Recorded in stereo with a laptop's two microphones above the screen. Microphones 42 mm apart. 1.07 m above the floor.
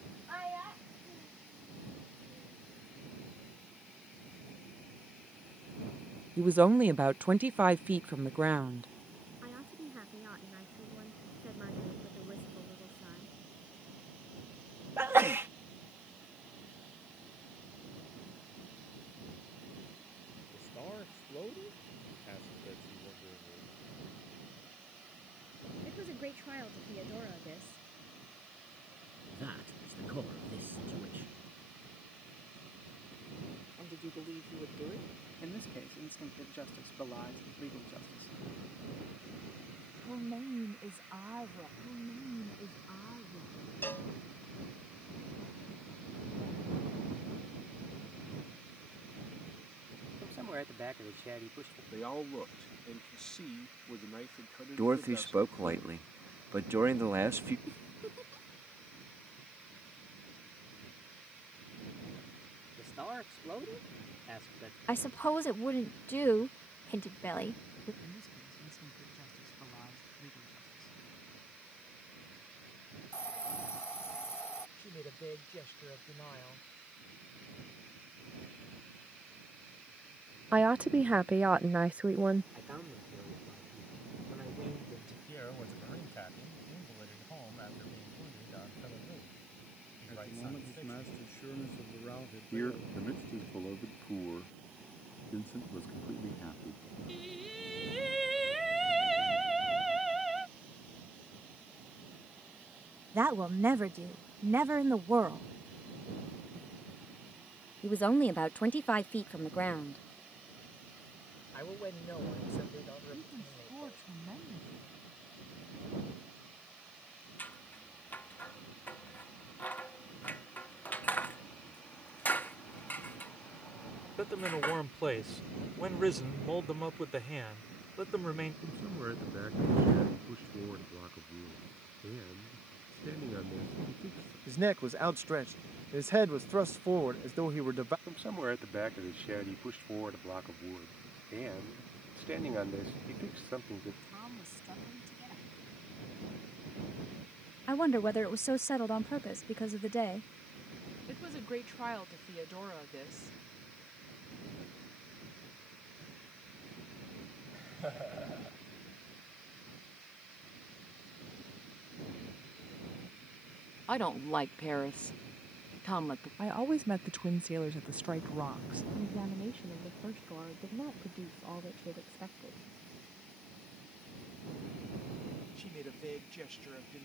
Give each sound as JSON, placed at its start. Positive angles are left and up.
{"t": 0.3, "sound": "a child speaking", "side_deg": -40}
{"t": 6.4, "sound": "a woman speaking", "side_deg": -40}
{"t": 9.4, "sound": "a woman speaking", "side_deg": -40}
{"t": 15.0, "sound": "a sneeze", "side_deg": -70}
{"t": 20.5, "sound": "a man speaking", "side_deg": 65}
{"t": 25.9, "sound": "a woman speaking", "side_deg": -55}
{"t": 29.3, "sound": "a man speaking", "side_deg": -50}
{"t": 33.8, "sound": "a woman speaking", "side_deg": -65}
{"t": 35.4, "sound": "a man speaking", "side_deg": 45}
{"t": 40.0, "sound": "a woman speaking", "side_deg": -40}
{"t": 41.8, "sound": "a woman speaking", "side_deg": 20}
{"t": 43.8, "sound": "a cowbell", "side_deg": 55}
{"t": 50.2, "sound": "a man speaking", "side_deg": -60}
{"t": 51.9, "sound": "a man speaking", "side_deg": 15}
{"t": 54.8, "sound": "a man speaking", "side_deg": -85}
{"t": 57.7, "sound": "a giggle", "side_deg": -65}
{"t": 62.8, "sound": "a man speaking", "side_deg": -10}
{"t": 64.9, "sound": "a woman speaking", "side_deg": 55}
{"t": 68.0, "sound": "a man speaking", "side_deg": 10}
{"t": 73.1, "sound": "a hiss", "side_deg": 80}
{"t": 74.8, "sound": "a man speaking", "side_deg": 75}
{"t": 80.5, "sound": "a woman speaking", "side_deg": -30}
{"t": 82.5, "sound": "a man speaking", "side_deg": -20}
{"t": 85.3, "sound": "a man speaking", "side_deg": 85}
{"t": 90.1, "sound": "a man speaking", "side_deg": 85}
{"t": 92.5, "sound": "a man speaking", "side_deg": 50}
{"t": 97.1, "sound": "singing", "side_deg": 0}
{"t": 103.1, "sound": "a woman speaking", "side_deg": -65}
{"t": 107.8, "sound": "a woman speaking", "side_deg": 40}
{"t": 111.5, "sound": "a man speaking", "side_deg": 85}
{"t": 113.1, "sound": "a woman speaking", "side_deg": -25}
{"t": 117.4, "sound": "scissors", "side_deg": 45}
{"t": 124.2, "sound": "a man speaking", "side_deg": 0}
{"t": 128.6, "sound": "a man speaking", "side_deg": -65}
{"t": 134.5, "sound": "a man speaking", "side_deg": -75}
{"t": 138.1, "sound": "a man speaking", "side_deg": -35}
{"t": 144.0, "sound": "a woman speaking", "side_deg": -75}
{"t": 147.7, "sound": "a woman speaking", "side_deg": 85}
{"t": 151.1, "sound": "a woman speaking", "side_deg": -15}
{"t": 157.5, "sound": "laughter", "side_deg": -15}
{"t": 163.9, "sound": "a woman speaking", "side_deg": 30}
{"t": 166.4, "sound": "a woman speaking", "side_deg": -30}
{"t": 168.9, "sound": "a woman speaking", "side_deg": -40}
{"t": 175.6, "sound": "a man speaking", "side_deg": 10}